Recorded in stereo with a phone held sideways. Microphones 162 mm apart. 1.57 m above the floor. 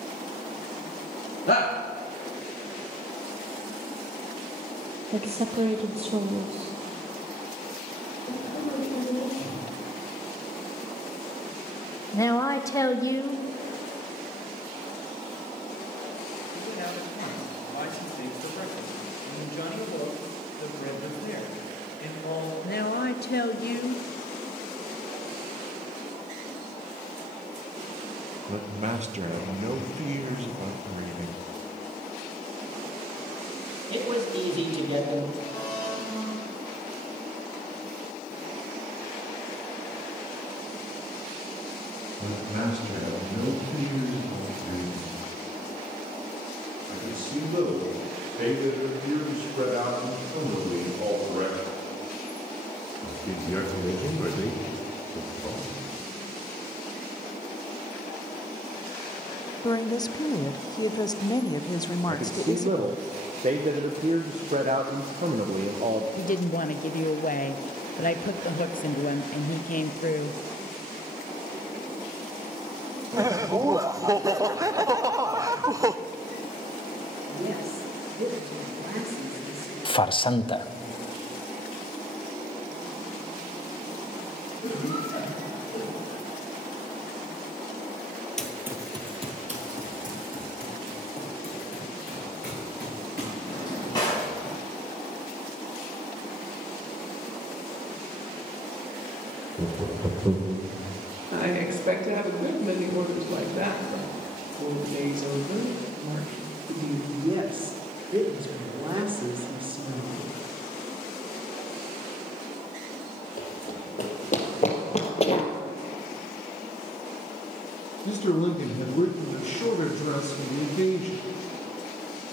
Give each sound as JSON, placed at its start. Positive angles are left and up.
{"t": 1.5, "sound": "a shout", "side_deg": 80, "distance_m": 1.7}
{"t": 5.1, "sound": "a woman speaking", "side_deg": -40, "distance_m": 0.6}
{"t": 8.2, "sound": "a man speaking", "side_deg": 40, "distance_m": 5.5}
{"t": 12.1, "sound": "a woman speaking", "side_deg": 20, "distance_m": 1.0}
{"t": 16.5, "sound": "a man speaking", "side_deg": 70, "distance_m": 2.0}
{"t": 22.6, "sound": "a woman speaking", "side_deg": 80, "distance_m": 0.7}
{"t": 28.5, "sound": "a man speaking", "side_deg": -45, "distance_m": 1.2}
{"t": 33.9, "sound": "a man speaking", "side_deg": -35, "distance_m": 2.5}
{"t": 35.4, "sound": "a blender", "side_deg": 10, "distance_m": 7.5}
{"t": 42.2, "sound": "a man speaking", "side_deg": -50, "distance_m": 7.5}
{"t": 46.9, "sound": "a man speaking", "side_deg": -65, "distance_m": 5.5}
{"t": 53.0, "sound": "a man speaking", "side_deg": 15, "distance_m": 1.3}
{"t": 59.6, "sound": "a woman speaking", "side_deg": 25, "distance_m": 0.5}
{"t": 62.1, "sound": "a man speaking", "side_deg": -45, "distance_m": 0.8}
{"t": 66.2, "sound": "a woman speaking", "side_deg": 55, "distance_m": 0.6}
{"t": 73.1, "sound": "laughter", "side_deg": -20, "distance_m": 0.6}
{"t": 77.3, "sound": "a woman speaking", "side_deg": -70, "distance_m": 2.5}
{"t": 79.8, "sound": "a man speaking", "side_deg": 30, "distance_m": 0.6}
{"t": 84.6, "sound": "a cough", "side_deg": 40, "distance_m": 4.0}
{"t": 88.4, "sound": "running footsteps", "side_deg": 5, "distance_m": 1.6}
{"t": 93.5, "sound": "a drawer", "side_deg": 25, "distance_m": 6.0}
{"t": 99.6, "sound": "laughter", "side_deg": -25, "distance_m": 1.2}
{"t": 101.3, "sound": "a woman speaking", "side_deg": -55, "distance_m": 2.5}
{"t": 107.1, "sound": "a woman speaking", "side_deg": -30, "distance_m": 1.8}
{"t": 113.4, "sound": "running footsteps", "side_deg": 60, "distance_m": 3.0}
{"t": 118.0, "sound": "a man speaking", "side_deg": 45, "distance_m": 1.3}